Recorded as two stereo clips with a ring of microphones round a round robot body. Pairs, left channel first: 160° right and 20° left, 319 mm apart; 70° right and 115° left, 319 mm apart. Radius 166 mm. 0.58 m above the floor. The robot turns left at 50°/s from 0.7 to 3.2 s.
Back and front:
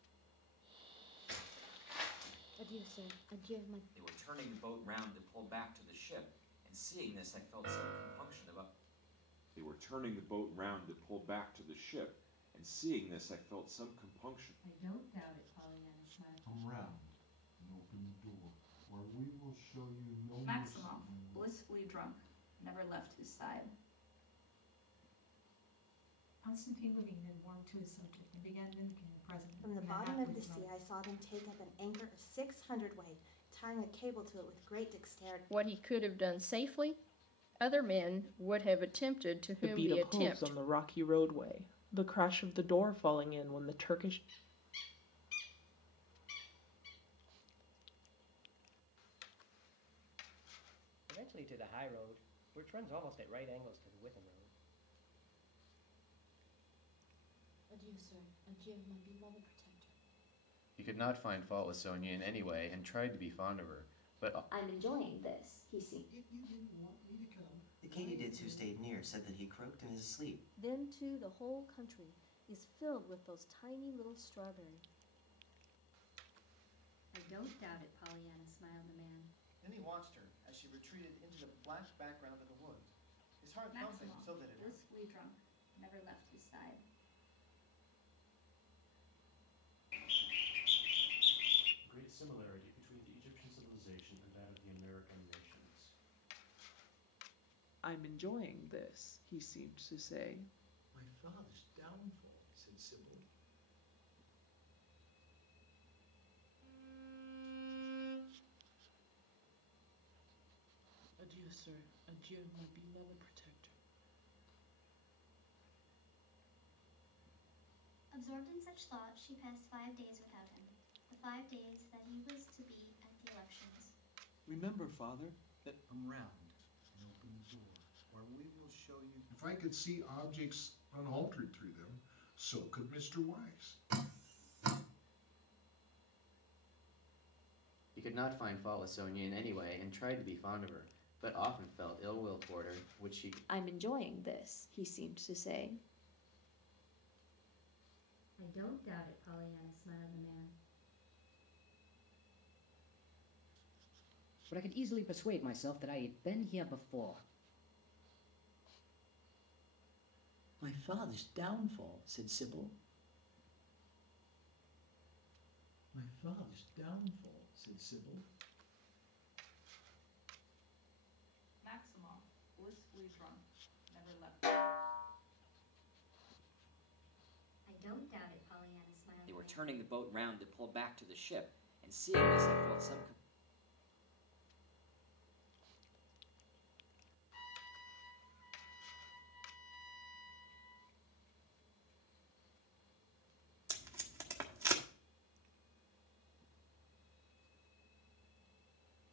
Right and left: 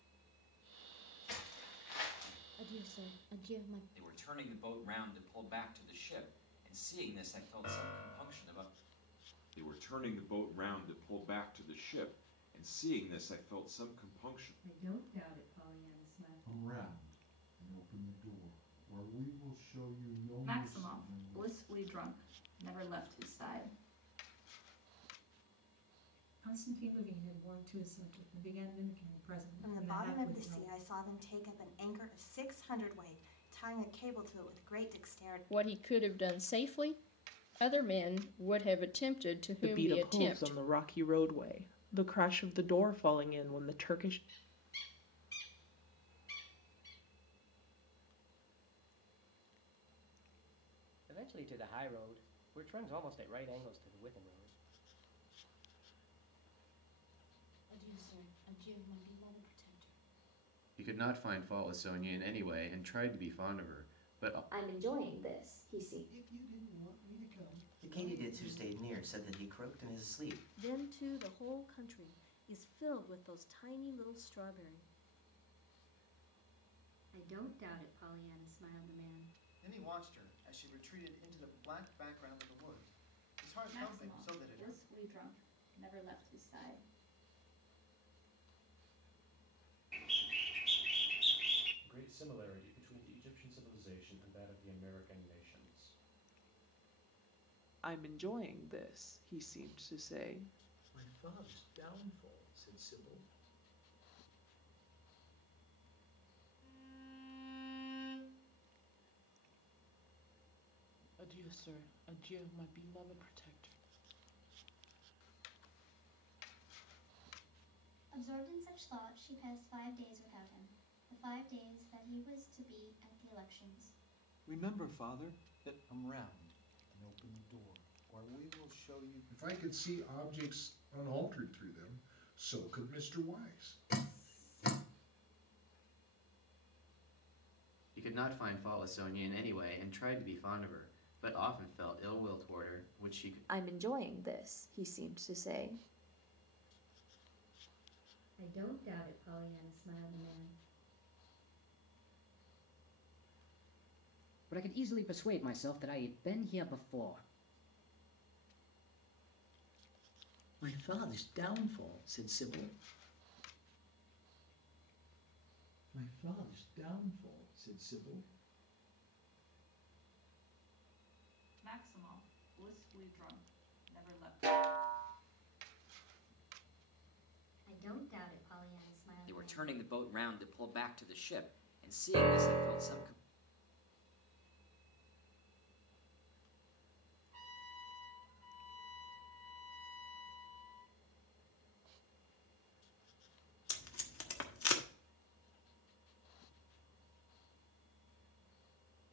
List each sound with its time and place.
1.3 s footsteps: 35° right, 3 m; by 2.4 s 85° right, 3.5 m
2.6 s a woman speaking: 135° left, 0.7 m; by 3.9 s 105° left, 0.7 m
4.0 s a man speaking: 60° right, 4 m
7.6 s a piano: 35° right, 3 m
9.6 s a man speaking: 55° right, 1.1 m
14.6 s a woman speaking: straight behind, 5 m
16.4 s a man speaking: 170° left, 3 m
20.4 s a woman speaking: 160° right, 6 m
26.4 s a woman speaking: straight behind, 6 m
29.6 s a woman speaking: 85° right, 1.7 m
35.5 s a woman speaking: 55° right, 0.6 m
39.6 s a woman speaking: 95° right, 0.6 m
44.3 s a bird: 145° right, 4.5 m
51.1 s a man speaking: 60° left, 0.9 m
57.7 s a woman speaking: 55° right, 3 m
60.8 s a man speaking: 150° left, 1.2 m
64.5 s a woman speaking: 170° right, 1.6 m
66.1 s a man speaking: straight behind, 5.5 m
67.8 s a man speaking: 165° right, 3 m
70.6 s a woman speaking: 85° right, 0.9 m
77.1 s a woman speaking: 160° left, 1.7 m
79.6 s a man speaking: 50° right, 3 m
83.7 s a woman speaking: 170° left, 5 m
89.9 s a bird: 155° right, 1.1 m
91.8 s a man speaking: 165° right, 3 m
97.8 s a woman speaking: 155° right, 0.8 m
100.9 s a man speaking: 20° right, 2.5 m
106.6 s a violin: 55° right, 4 m
111.2 s a woman speaking: 15° left, 1.1 m
118.1 s a woman speaking: 170° right, 5 m
124.5 s a man speaking: 115° right, 1.0 m
125.9 s a man speaking: straight ahead, 1.4 m
129.3 s a man speaking: 175° left, 4 m
133.9 s dripping: 10° right, 1.5 m
138.0 s a man speaking: 85° right, 1.7 m
143.5 s a woman speaking: straight behind, 0.8 m
148.4 s a woman speaking: 165° left, 2.5 m
154.5 s a man speaking: 105° right, 0.7 m
160.6 s a man speaking: 35° right, 1.3 m
165.9 s a man speaking: straight behind, 7.5 m
171.6 s a woman speaking: 155° right, 5.5 m
174.4 s a snare drum: 170° left, 4.5 m
177.7 s a woman speaking: 150° right, 6 m
179.3 s a man speaking: 45° right, 1.2 m
182.1 s a piano: 175° right, 1.8 m
187.3 s a trumpet: 175° right, 7.5 m
193.7 s tape being pulled: 55° right, 1.6 m